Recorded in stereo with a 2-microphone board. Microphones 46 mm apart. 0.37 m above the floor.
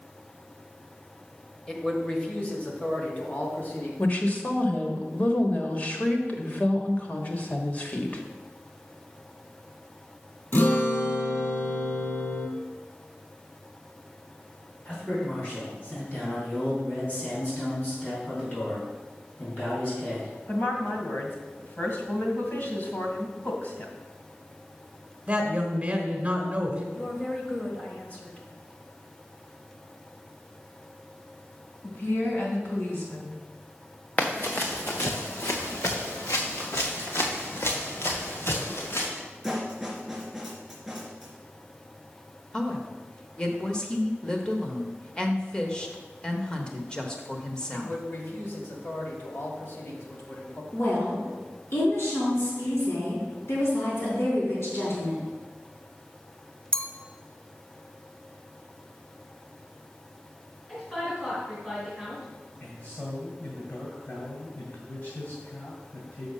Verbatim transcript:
It would refuse its authority to all proceeding. When she saw him, little Nell shrieked and fell unconscious at his feet. Cuthbert Marshall sat down on the old red sandstone step of the door and bowed his head. But mark my words, the first woman who fishes for him hooks him. That young man did not know it. You are very good, I answered. The peer and the policeman. However, it was he lived alone and fished and hunted just for himself. It would refuse its authority to all proceedings which would invoke. Well, in the Champs-Élysées, there resides a very rich gentleman. At five o'clock, replied the Count. And so, in the dark valley into which his path had taken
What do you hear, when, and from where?
1.7 s a man speaking: 10° left (ahead or behind), 1.2 m; by 3.9 s 35° left (ahead or behind), 2.5 m
4.0 s a woman speaking: 35° left (ahead or behind), 1.1 m
10.5 s a guitar: 55° left (ahead or behind), 2 m
14.8 s a man speaking: 35° left (ahead or behind), 4 m
20.5 s a woman speaking: 50° left (ahead or behind), 2 m
25.3 s a woman speaking: 25° right (ahead or behind), 1.5 m
26.9 s a woman speaking: 35° left (ahead or behind), 1.8 m
31.8 s a woman speaking: 50° left (ahead or behind), 2.5 m
34.2 s running footsteps: 30° left (ahead or behind), 1.3 m; by 39.1 s 65° left (ahead or behind), 3.5 m
39.4 s a snare drum: centre (ahead or behind), 3 m
42.5 s a woman speaking: 20° left (ahead or behind), 1.0 m
47.7 s a man speaking: 60° left (ahead or behind), 2 m
50.7 s a woman speaking: 70° left (ahead or behind), 4 m
56.7 s a clink: 15° left (ahead or behind), 0.6 m
60.7 s a woman speaking: 15° left (ahead or behind), 4 m
62.6 s a man speaking: 50° left (ahead or behind), 2 m